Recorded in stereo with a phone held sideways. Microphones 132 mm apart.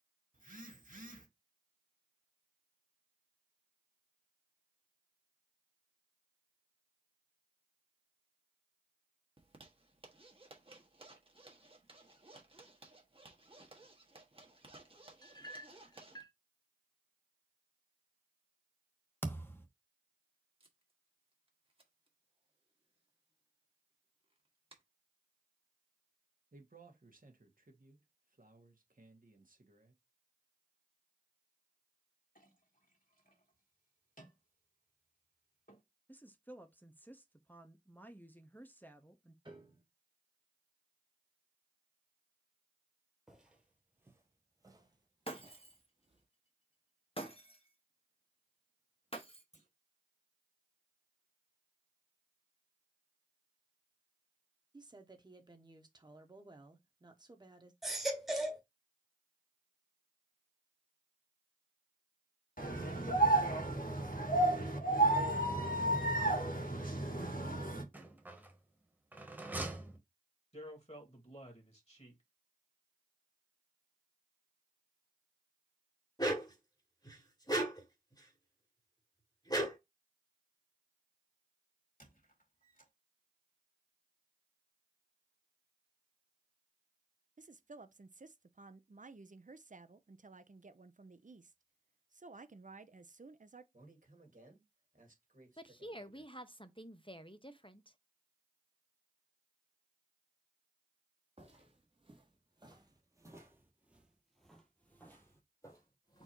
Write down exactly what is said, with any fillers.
They brought or sent her tribute, flowers, candy, and cigarettes. Missus Phillips insists upon my using her saddle and He said that he had been used tolerable well, not so bad as... Darrow felt the blood in his cheek. Missus Phillips insists upon my using her saddle until I can get one from the east, so I can ride as soon as our... Won't he come again? Asked grief. But here we have something very different.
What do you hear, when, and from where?
0.3 s a phone buzzing: 75° right (ahead or behind), 1.5 m
9.4 s a zipper: 40° right (ahead or behind), 1.2 m
15.2 s a clink: 30° left (ahead or behind), 0.6 m
19.2 s a thud: 15° left (ahead or behind), 0.9 m
20.6 s tape being pulled: 40° right (ahead or behind), 1.4 m
26.5 s a man speaking: 85° right, 1.4 m
32.4 s a clink: 80° left, 1.9 m
36.1 s a woman speaking: 15° left (ahead or behind), 0.6 m
39.5 s a piano: 35° right (ahead or behind), 1.6 m
43.3 s footsteps: centre (ahead or behind), 1.6 m; by 46.3 s 45° right (ahead or behind), 2.5 m
45.3 s breaking glass: 40° left (ahead or behind), 1.1 m
49.5 s a clunk: 55° left (ahead or behind), 2.5 m
54.7 s a woman speaking: 30° right (ahead or behind), 1.0 m
57.8 s a baby crying: centre (ahead or behind), 1.4 m
62.6 s a scream: 85° left, 2.0 m
67.9 s a rattle: 15° right (ahead or behind), 1.0 m
70.5 s a man speaking: 50° left (ahead or behind), 1.8 m
76.2 s a dog barking: 30° left (ahead or behind), 1.4 m
82.0 s a squeak: 80° left, 2 m
87.4 s a woman speaking: 65° right (ahead or behind), 0.6 m
93.7 s a man speaking: 75° right (ahead or behind), 2.0 m
95.6 s a woman speaking: 40° left (ahead or behind), 0.6 m
101.4 s footsteps: 45° right (ahead or behind), 2 m; by 106.3 s 30° left (ahead or behind), 2.0 m